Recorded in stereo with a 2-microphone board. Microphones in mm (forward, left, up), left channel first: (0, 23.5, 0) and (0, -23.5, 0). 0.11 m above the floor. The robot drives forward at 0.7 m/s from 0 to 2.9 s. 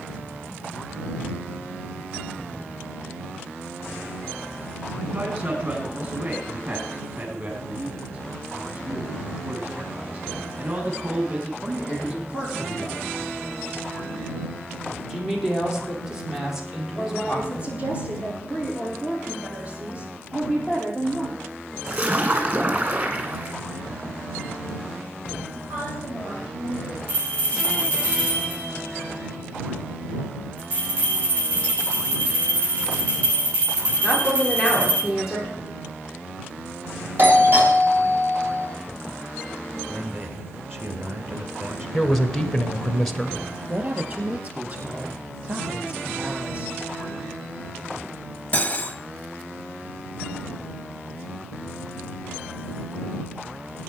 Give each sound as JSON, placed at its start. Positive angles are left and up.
{"t": 5.0, "sound": "a man speaking", "side_deg": -50, "distance_m": 4.0}
{"t": 11.6, "sound": "a man speaking", "side_deg": -30, "distance_m": 5.0}
{"t": 15.1, "sound": "a woman speaking", "side_deg": -10, "distance_m": 3.5}
{"t": 16.9, "sound": "a woman speaking", "side_deg": -30, "distance_m": 6.5}
{"t": 21.9, "sound": "a splash", "side_deg": -40, "distance_m": 1.9}
{"t": 25.5, "sound": "a woman speaking", "side_deg": -25, "distance_m": 9.0}
{"t": 27.1, "sound": "a bell", "side_deg": -50, "distance_m": 4.5}
{"t": 34.0, "sound": "a woman speaking", "side_deg": -5, "distance_m": 7.0}
{"t": 37.2, "sound": "a doorbell", "side_deg": -45, "distance_m": 4.0}
{"t": 39.9, "sound": "a man speaking", "side_deg": -50, "distance_m": 2.0}
{"t": 41.9, "sound": "a man speaking", "side_deg": 0, "distance_m": 1.2}
{"t": 43.7, "sound": "a man speaking", "side_deg": -40, "distance_m": 3.0}
{"t": 48.5, "sound": "cutlery clinking", "side_deg": 30, "distance_m": 1.2}